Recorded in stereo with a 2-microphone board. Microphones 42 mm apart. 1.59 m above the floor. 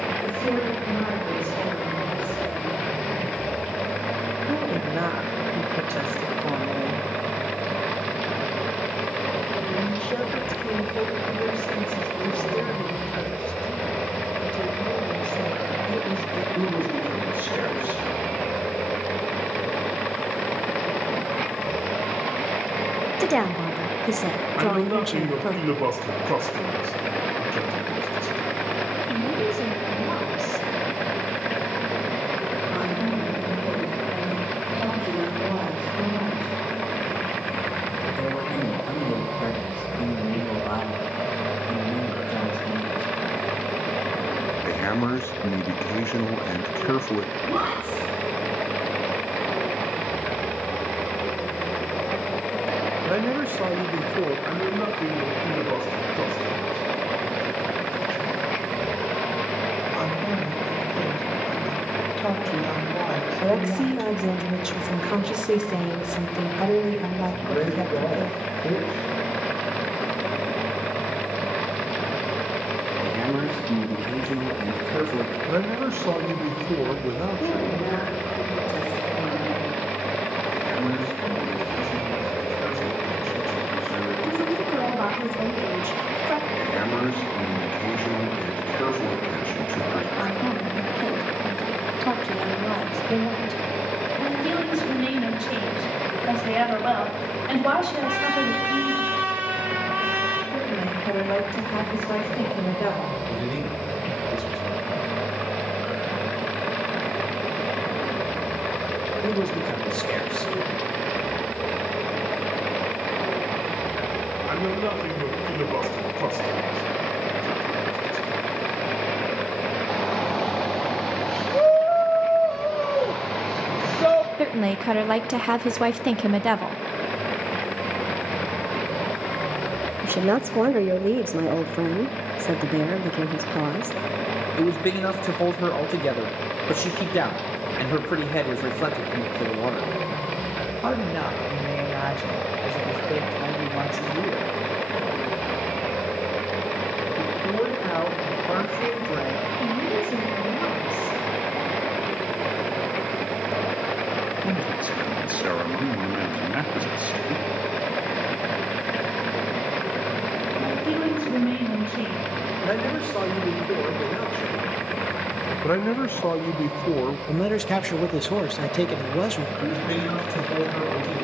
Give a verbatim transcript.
The fear of pornography is heavy in his family. No, I'm not, he protested formally. When the Shepherds came fully to their senses, they stared at each other, stupid, until Reuben said, "It was David." "Who was the one upstairs?" "Sit down, Barbara," he said, drawing her chair closer. "I know nothing of filibuster customs," objected Mister Stewart. "Amusing remarks." "I thought you otherwise correct." They were in an unknown presence in the Regal Island, and many false names. The hammers need occasional and carefully... What? I never saw you before. I know nothing of filibuster customs. I'm married with kids. Talk to young wives. Alexei Alexandrovich was unconsciously saying something utterly unlike what he had prepared. The hammers need occasional and carefully... But I never saw you before without you. No, I'm not, he protested formally. The hammers need occasional and careful attention to preserve... He's a little girl about his own age. Fret... The hammers need occasional and careful attention to preserve... I'm married with a kid. I talk to young wives. You're right. My feelings remain unchanged, as they ever will. And why should I suffer with you? Certainly, I would like to have his wife think him a devil. What did he mean? This was not about me. Food was becoming scarce. I know nothing of filibuster customs, objected Mister Stewart. So certainly, Cutter liked to have his wife think him a devil. You should not squander your leaves, my old friend, said the bear, licking his paws. It was big enough to hold her altogether, but she peeked out, and her pretty head was reflected in the clear water. Hard enough, you may imagine, as it was baked only once a year. He poured out and partially drank. Amusing remarks. One doesn't stand on ceremony when a man's neck is at stake. My feelings remain unchanged. But I never saw you before without your letter boy. But I never saw you before. When Letters captured Withless Horse, I take it he was... It was big enough to hold her altogether.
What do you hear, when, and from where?
0.2 s a woman speaking: 45° left (ahead or behind), 10 m; by 2.8 s 35° left (ahead or behind), 13 m
4.5 s a woman speaking: 70° right (ahead or behind), 2.5 m
9.7 s a woman speaking: 25° left (ahead or behind), 1.4 m
16.6 s a man speaking: 55° right (ahead or behind), 4 m
23.2 s a woman speaking: 10° left (ahead or behind), 0.8 m
24.6 s a man speaking: 70° right (ahead or behind), 1.3 m
29.1 s a woman speaking: 15° left (ahead or behind), 2.0 m
32.7 s a woman speaking: 30° right (ahead or behind), 7 m
38.2 s a man speaking: 65° left (ahead or behind), 2.5 m
44.7 s a man speaking: 75° left (ahead or behind), 0.6 m
47.4 s a woman speaking: 45° right (ahead or behind), 6 m
53.1 s a man speaking: 50° right (ahead or behind), 0.8 m
54.5 s a man speaking: 35° right (ahead or behind), 1.7 m
59.9 s a woman speaking: 5° left (ahead or behind), 3.5 m
63.4 s a woman speaking: 20° right (ahead or behind), 1.3 m
67.3 s a man speaking: 55° left (ahead or behind), 2.5 m
73.0 s a man speaking: 45° right (ahead or behind), 1.3 m
75.5 s a man speaking: 80° right, 1.4 m
77.4 s a woman speaking: 85° left, 5 m
80.5 s a man speaking: 10° right (ahead or behind), 10 m
84.2 s a woman speaking: 75° right (ahead or behind), 2.5 m
86.6 s a man speaking: 40° left (ahead or behind), 3 m
90.2 s a woman speaking: 10° left (ahead or behind), 3.5 m
94.2 s a woman speaking: 20° right (ahead or behind), 7 m
98.0 s a trumpet: 60° right (ahead or behind), 3.5 m
100.5 s a woman speaking: 75° left (ahead or behind), 5 m
103.3 s a man speaking: 10° right (ahead or behind), 6.5 m
109.2 s a man speaking: 20° left (ahead or behind), 1.3 m
114.5 s a man speaking: 70° right (ahead or behind), 2.5 m
119.9 s a shout: 15° left (ahead or behind), 0.7 m
124.4 s a woman speaking: 20° right (ahead or behind), 0.5 m
130.0 s a woman speaking: 60° right (ahead or behind), 0.6 m
134.6 s a man speaking: 65° left (ahead or behind), 1.0 m
140.8 s a woman speaking: centre (ahead or behind), 1.1 m
147.2 s a woman speaking: 50° left (ahead or behind), 1.7 m
149.6 s a woman speaking: 60° left (ahead or behind), 3.5 m
154.4 s a man speaking: 35° right (ahead or behind), 0.8 m
160.6 s a woman speaking: 50° right (ahead or behind), 2.5 m
162.6 s a man speaking: 40° left (ahead or behind), 3.5 m
165.6 s a man speaking: 60° left (ahead or behind), 0.6 m
167.3 s a man speaking: 10° left (ahead or behind), 0.7 m
169.6 s a man speaking: 80° left, 8.5 m